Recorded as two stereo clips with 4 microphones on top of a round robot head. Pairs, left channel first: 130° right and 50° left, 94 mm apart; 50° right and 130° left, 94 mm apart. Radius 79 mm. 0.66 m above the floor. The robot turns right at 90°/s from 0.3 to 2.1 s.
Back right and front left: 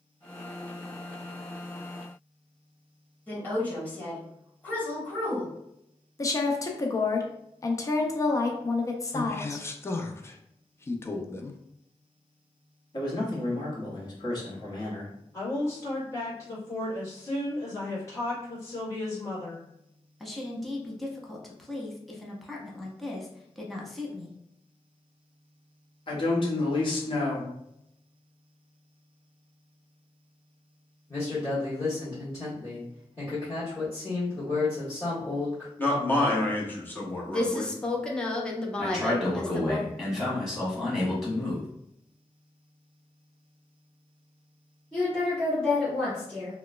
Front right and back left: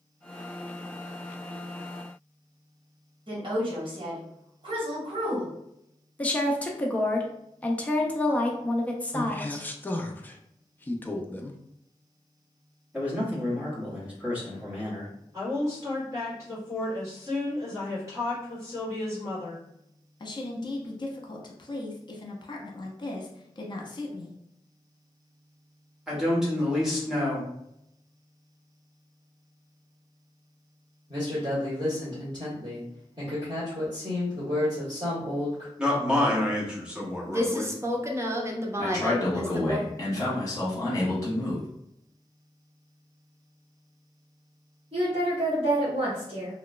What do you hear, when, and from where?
3.3 s a woman speaking: 155° left, 1.6 m
6.2 s a woman speaking: 120° right, 0.6 m
9.1 s a man speaking: 105° right, 0.5 m
12.9 s a man speaking: 160° right, 1.4 m
15.3 s a woman speaking: straight behind, 1.9 m
20.2 s a woman speaking: 40° right, 0.8 m
26.1 s a man speaking: 145° right, 1.4 m
31.1 s a man speaking: 175° left, 1.8 m
35.8 s a man speaking: 165° right, 0.9 m
37.3 s a woman speaking: 155° left, 0.7 m
38.8 s a man speaking: 50° right, 1.2 m
44.9 s a woman speaking: 145° left, 1.4 m